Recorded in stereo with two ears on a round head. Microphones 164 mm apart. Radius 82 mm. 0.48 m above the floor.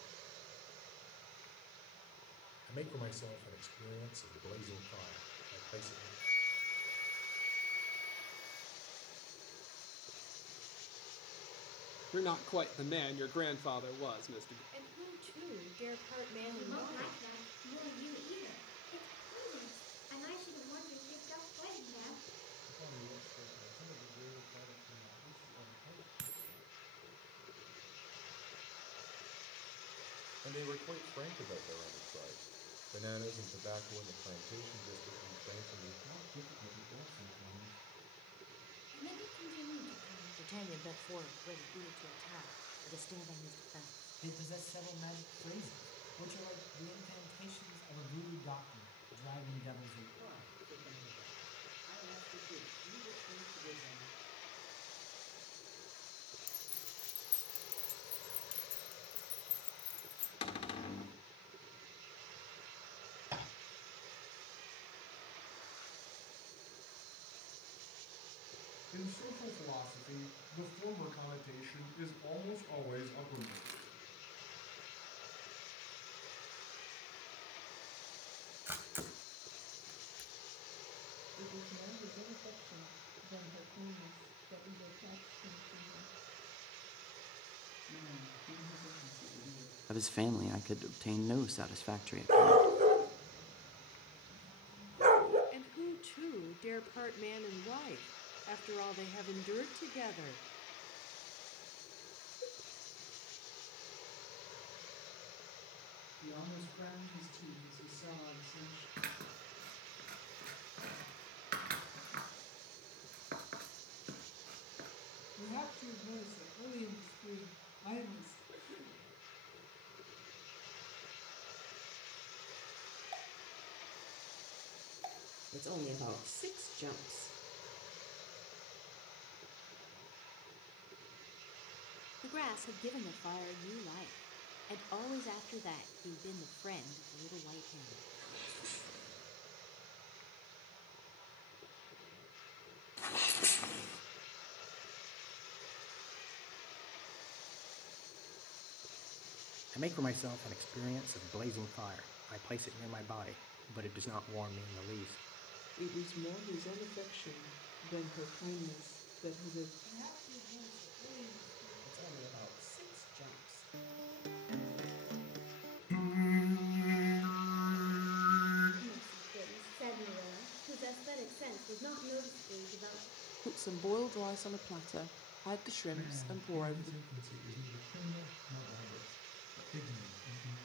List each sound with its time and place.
2.7 s a man speaking: 35° left (ahead or behind), 2.5 m
6.2 s a flute: 10° left (ahead or behind), 2 m
12.1 s a man speaking: 30° left (ahead or behind), 0.8 m
14.7 s a woman speaking: 35° right (ahead or behind), 1.7 m
16.4 s a woman speaking: 60° left (ahead or behind), 7.5 m
22.7 s a man speaking: 55° right (ahead or behind), 2.5 m
26.2 s a dropped coin: 75° right (ahead or behind), 1.2 m
30.4 s a man speaking: 25° right (ahead or behind), 2 m
36.0 s a man speaking: 50° right (ahead or behind), 2.5 m
38.9 s a woman speaking: 20° left (ahead or behind), 2.5 m
40.4 s a woman speaking: 5° left (ahead or behind), 1.3 m
44.2 s a man speaking: 35° left (ahead or behind), 3 m
50.2 s a man speaking: 45° right (ahead or behind), 7 m
56.5 s keys jangling: 70° left (ahead or behind), 1.3 m
60.4 s a cupboard door: 30° left (ahead or behind), 1.5 m
63.3 s tapping: 15° right (ahead or behind), 6 m
68.9 s a man speaking: 55° left (ahead or behind), 3.5 m
73.3 s a pop: 70° right (ahead or behind), 5 m
78.7 s a camera shutter: 10° right (ahead or behind), 3 m
81.4 s a woman speaking: 50° right (ahead or behind), 1.9 m
87.9 s a man speaking: 15° right (ahead or behind), 5 m
89.9 s a man speaking: 5° right (ahead or behind), 0.7 m
92.3 s a dog barking: 40° right (ahead or behind), 1.7 m
95.5 s a woman speaking: 40° left (ahead or behind), 0.9 m
102.4 s a cowbell: 60° left (ahead or behind), 0.6 m
106.2 s a woman speaking: 65° left (ahead or behind), 10 m
109.0 s scissors: 55° right (ahead or behind), 1.8 m
115.4 s a woman speaking: 35° left (ahead or behind), 4 m
118.5 s a cough: 60° right (ahead or behind), 5.5 m
123.1 s a pop: 25° right (ahead or behind), 1.7 m
125.5 s a woman speaking: 45° right (ahead or behind), 1.4 m
132.2 s a woman speaking: 40° left (ahead or behind), 0.9 m
138.1 s a sneeze: 80° right, 8 m
143.0 s a sneeze: 15° left (ahead or behind), 1.4 m
149.7 s a man speaking: 10° right (ahead or behind), 0.9 m
155.8 s a woman speaking: 35° left (ahead or behind), 1.7 m
159.8 s a woman speaking: 40° right (ahead or behind), 4 m
161.8 s a woman speaking: 50° right (ahead or behind), 2.5 m
163.7 s a guitar: 70° right (ahead or behind), 0.5 m
165.9 s singing: 60° left (ahead or behind), 3 m
168.8 s a woman speaking: 45° right (ahead or behind), 1.7 m
173.4 s a woman speaking: 20° left (ahead or behind), 0.7 m
175.9 s a man speaking: 55° right (ahead or behind), 3 m